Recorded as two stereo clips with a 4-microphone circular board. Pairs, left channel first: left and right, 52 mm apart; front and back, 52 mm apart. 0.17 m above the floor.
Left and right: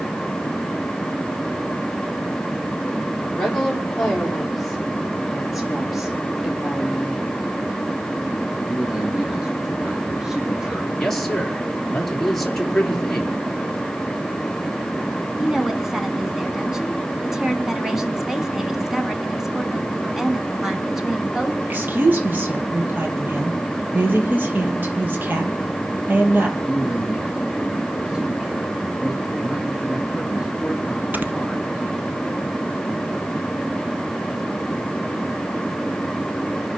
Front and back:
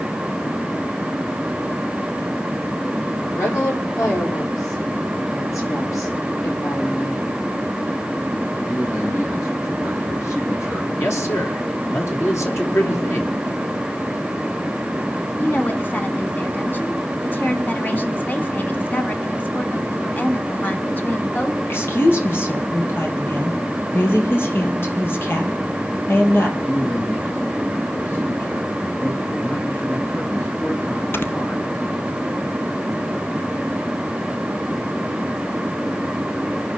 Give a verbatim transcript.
Regular fireworks. It's nice. Yes, sir. But it is such a pretty thing. You know what the setup is there, don't you? The Terran Federation space navy discovered and exported a memorandum upon entering the boat. Excuse me, sir, replied William, raising his hand to his cap. I am not.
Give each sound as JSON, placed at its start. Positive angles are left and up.
{"t": 3.3, "sound": "a woman speaking", "azimuth_deg": 15, "distance_m": 6.0}
{"t": 8.7, "sound": "a man speaking", "azimuth_deg": -10, "distance_m": 6.0}
{"t": 11.0, "sound": "a man speaking", "azimuth_deg": 10, "distance_m": 3.0}
{"t": 15.4, "sound": "a woman speaking", "azimuth_deg": -10, "distance_m": 1.6}
{"t": 21.6, "sound": "a woman speaking", "azimuth_deg": -35, "distance_m": 4.0}
{"t": 26.7, "sound": "a man speaking", "azimuth_deg": -20, "distance_m": 2.0}
{"t": 31.1, "sound": "snoring", "azimuth_deg": -35, "distance_m": 1.3}